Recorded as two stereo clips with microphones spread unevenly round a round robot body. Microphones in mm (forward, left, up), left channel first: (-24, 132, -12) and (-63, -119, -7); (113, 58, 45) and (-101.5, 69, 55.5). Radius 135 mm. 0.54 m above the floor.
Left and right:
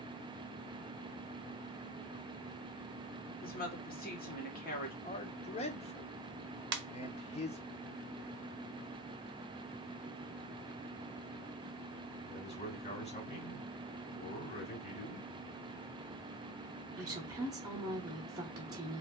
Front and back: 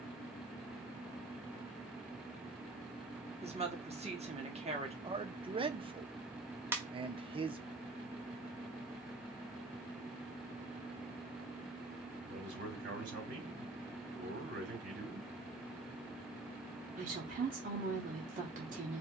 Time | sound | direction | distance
3.4 | a woman speaking | 125° left | 1.6 m
5.0 | a man speaking | 125° left | 0.7 m
6.7 | a ringtone | 105° right | 0.8 m
12.2 | a man speaking | 145° left | 3 m
17.0 | a woman speaking | 165° right | 1.0 m